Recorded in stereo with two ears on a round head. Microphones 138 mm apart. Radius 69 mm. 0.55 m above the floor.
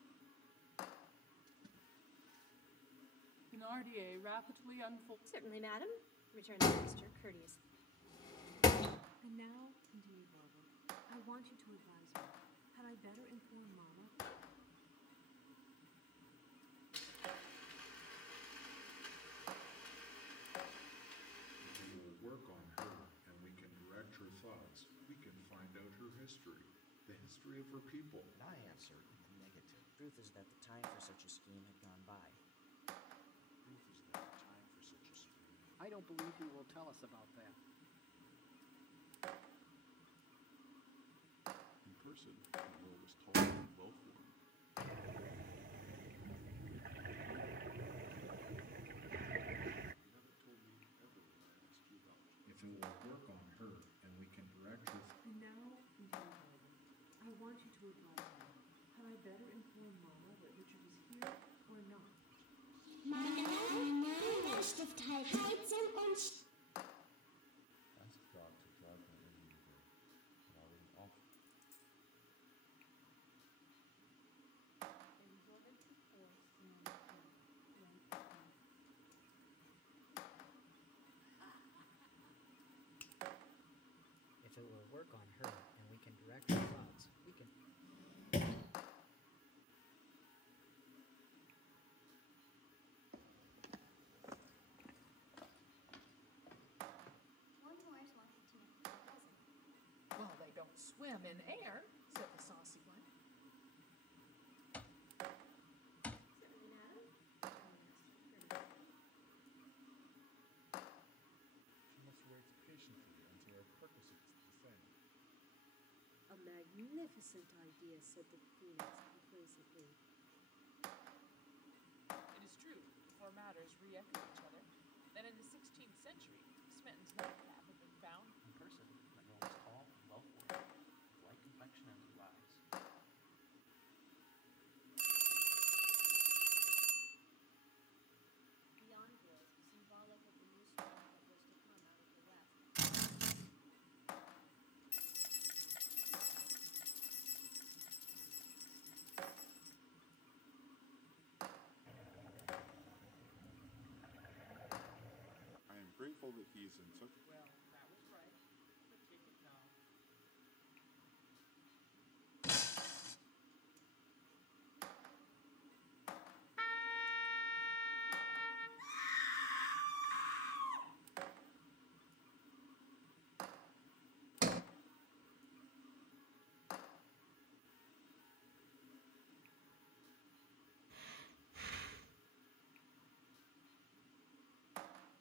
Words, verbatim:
Thénardier rapidly unfolds. Certainly, madam, returned the master, courteous. And now, continued Barbara, I want you to advise me. Had I better inform Mama? We will work on her, and we can direct her thoughts. We can find out her history, the history of her people. I answer in the negative. Truth is that the time for such a scheme had gone by. Truth is that the time for such a scheme. I don't believe he will tell us about that. In person, the will was tall and well-formed. You haven't told me ever when I asked you about it. If it will work on her, and we can direct her. And now, I want you to advise me. Had I better inform Mama that Richard is here or not? Meine Stift halt heizen und... Ask God to drive my enemy away, and I will offer. If it will work on her, and we can direct her thoughts, we can... Well, they don't swim in air, said the saucy one. She must wait patiently until her purpose is the same. A magnificent idea, said the phoenix complacently. It is true, before matters re-echo each other, that in the sixteenth century, Smeton's nightcap had been found in person. The girl was tall and well-formed, with light complexion and blue eyes. The envoys were symbolic of the new strength that was to come out of the west. I am grateful that he is in such... Well, that was right. But take it now.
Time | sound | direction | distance
1.5 | a splash | 30° right (ahead or behind) | 8.5 m
3.5 | a woman speaking | 15° right (ahead or behind) | 1.3 m
5.3 | a woman speaking | 15° left (ahead or behind) | 1.8 m
6.6 | a door slam | 25° left (ahead or behind) | 1.1 m
9.2 | a woman speaking | 65° right (ahead or behind) | 3.5 m
14.2 | knocking | 15° left (ahead or behind) | 2.0 m
16.9 | a blender | 10° left (ahead or behind) | 7 m
21.6 | a man speaking | 10° left (ahead or behind) | 7.5 m
28.3 | a man speaking | 30° left (ahead or behind) | 4.5 m
30.0 | a man speaking | 20° left (ahead or behind) | 1.3 m
33.6 | a man speaking | 5° left (ahead or behind) | 4.5 m
35.8 | a man speaking | 10° right (ahead or behind) | 1.1 m
41.9 | a man speaking | 55° right (ahead or behind) | 3.5 m
43.3 | a door slam | 65° right (ahead or behind) | 0.9 m
44.8 | breathing | 55° right (ahead or behind) | 0.5 m
50.0 | a man speaking | 40° right (ahead or behind) | 6 m
52.5 | a man speaking | 20° right (ahead or behind) | 9.5 m
55.2 | a woman speaking | 15° right (ahead or behind) | 7 m
62.2 | a cupboard door | 55° right (ahead or behind) | 8 m
65.3 | a thud | 50° right (ahead or behind) | 6 m
68.0 | a man speaking | 35° left (ahead or behind) | 3.5 m
71.3 | a dropped coin | 20° left (ahead or behind) | 5.5 m
75.2 | a woman speaking | 30° left (ahead or behind) | 3.5 m
81.2 | laughter | 10° right (ahead or behind) | 6 m
83.0 | a finger snap | 10° left (ahead or behind) | 1.3 m
84.4 | a man speaking | 30° left (ahead or behind) | 1.7 m
86.5 | a door slam | 45° left (ahead or behind) | 7.5 m
93.1 | footsteps | 70° right (ahead or behind) | 1.7 m
97.6 | a woman speaking | 25° left (ahead or behind) | 6.5 m
100.2 | a woman speaking | 20° right (ahead or behind) | 2.5 m
104.7 | an alarm clock | 10° left (ahead or behind) | 1.2 m
106.3 | a woman speaking | 15° left (ahead or behind) | 8 m
111.9 | a man speaking | 70° right (ahead or behind) | 2.5 m
116.3 | a woman speaking | 20° right (ahead or behind) | 1.9 m
122.3 | a woman speaking | 30° right (ahead or behind) | 1.6 m
128.4 | a man speaking | 10° left (ahead or behind) | 4 m
135.0 | a phone ringing | 55° right (ahead or behind) | 1.0 m
138.8 | a woman speaking | 45° right (ahead or behind) | 4.5 m
142.8 | a drill | 75° right (ahead or behind) | 3 m
144.9 | keys jangling | 35° left (ahead or behind) | 1.5 m
151.9 | breathing | centre (ahead or behind) | 0.9 m
155.7 | a man speaking | 15° right (ahead or behind) | 0.8 m
157.2 | a woman speaking | 10° left (ahead or behind) | 4.5 m
162.4 | breaking glass | 15° left (ahead or behind) | 0.9 m
166.6 | a trumpet | 5° left (ahead or behind) | 2 m
168.8 | a scream | 20° left (ahead or behind) | 6.5 m
174.4 | a sliding door | 55° right (ahead or behind) | 0.7 m
180.9 | breathing | 70° right (ahead or behind) | 1.1 m